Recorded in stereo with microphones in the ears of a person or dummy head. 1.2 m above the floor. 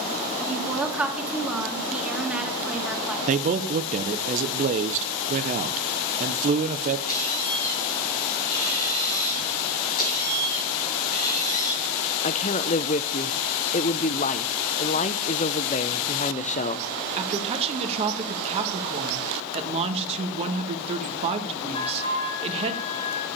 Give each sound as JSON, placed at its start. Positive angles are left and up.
{"t": 0.4, "sound": "a woman speaking", "side_deg": -5, "distance_m": 2.0}
{"t": 3.3, "sound": "a man speaking", "side_deg": -30, "distance_m": 0.6}
{"t": 7.1, "sound": "a squeak", "side_deg": 40, "distance_m": 4.0}
{"t": 12.2, "sound": "a man speaking", "side_deg": 35, "distance_m": 0.5}
{"t": 17.2, "sound": "a woman speaking", "side_deg": -30, "distance_m": 1.4}
{"t": 21.7, "sound": "a flute", "side_deg": 30, "distance_m": 3.0}